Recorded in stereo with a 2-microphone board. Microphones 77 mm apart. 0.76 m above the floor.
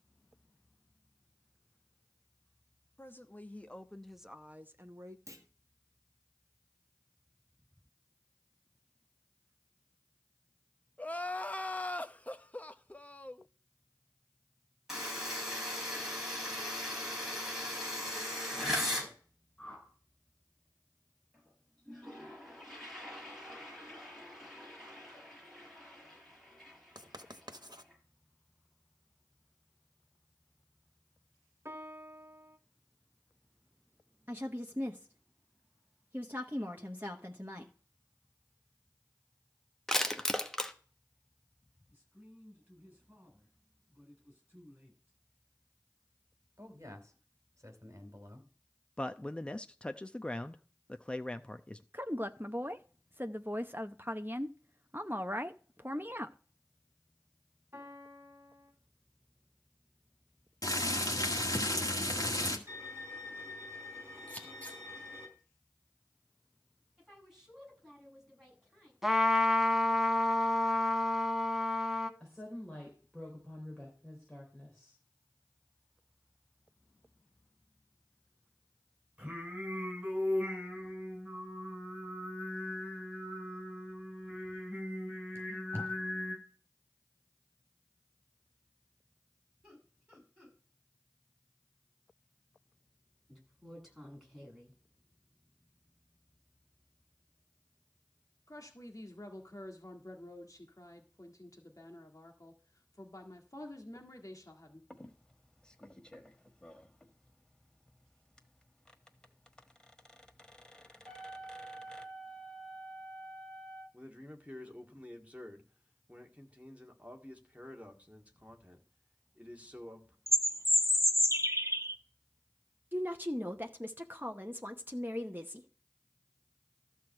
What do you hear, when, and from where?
3.0 s a woman speaking: 30° left (ahead or behind), 1.2 m; by 5.2 s 45° right (ahead or behind), 0.8 m
5.3 s a clunk: 45° right (ahead or behind), 1.4 m
11.0 s crying: 20° left (ahead or behind), 0.7 m
14.9 s a buzzer: 5° right (ahead or behind), 5 m
19.6 s a whoosh: 15° left (ahead or behind), 5.5 m
21.3 s a toilet flushing: centre (ahead or behind), 6.5 m
26.9 s writing: 70° right (ahead or behind), 0.9 m
31.6 s a piano: 35° right (ahead or behind), 0.7 m
34.3 s a woman speaking: 25° right (ahead or behind), 1.1 m
39.9 s crushing: 5° left (ahead or behind), 0.9 m
41.9 s a man speaking: 20° right (ahead or behind), 10 m
46.6 s a man speaking: 40° right (ahead or behind), 2.5 m
49.0 s a man speaking: 15° left (ahead or behind), 0.5 m
51.9 s a woman speaking: 30° right (ahead or behind), 0.6 m
57.7 s a piano: 25° right (ahead or behind), 3.5 m
60.6 s boiling: 55° left (ahead or behind), 1.9 m
62.7 s a violin: 30° right (ahead or behind), 4.5 m
64.3 s scissors: 20° left (ahead or behind), 1.9 m
67.0 s a woman speaking: 5° right (ahead or behind), 7 m
69.0 s a trumpet: 5° right (ahead or behind), 0.9 m
72.2 s a woman speaking: 5° left (ahead or behind), 4 m
79.2 s singing: 20° right (ahead or behind), 8 m
85.3 s tape being pulled: 30° right (ahead or behind), 5 m
89.6 s laughter: 15° right (ahead or behind), 6.5 m
93.3 s a woman speaking: 5° right (ahead or behind), 7.5 m
98.5 s a woman speaking: 50° left (ahead or behind), 1.6 m
104.9 s a squeak: 10° left (ahead or behind), 1.3 m
111.0 s a trumpet: 10° left (ahead or behind), 5.5 m
113.9 s a man speaking: 20° right (ahead or behind), 1.9 m
120.3 s a bird: 40° right (ahead or behind), 0.7 m
122.9 s a woman speaking: 25° right (ahead or behind), 0.8 m